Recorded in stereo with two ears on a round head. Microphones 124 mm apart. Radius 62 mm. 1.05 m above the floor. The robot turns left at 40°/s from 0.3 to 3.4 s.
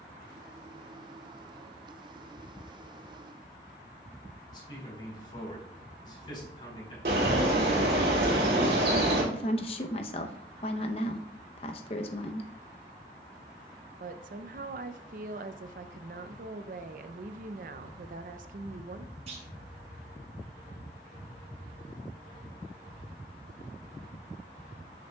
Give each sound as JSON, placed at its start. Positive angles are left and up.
{"t": 4.5, "sound": "a man speaking", "side_deg": 35, "distance_m": 4.0}
{"t": 7.0, "sound": "a bird", "side_deg": -75, "distance_m": 2.5}
{"t": 9.3, "sound": "a woman speaking", "side_deg": 40, "distance_m": 0.7}
{"t": 14.0, "sound": "a woman speaking", "side_deg": -65, "distance_m": 0.6}
{"t": 19.3, "sound": "a clunk", "side_deg": -45, "distance_m": 1.7}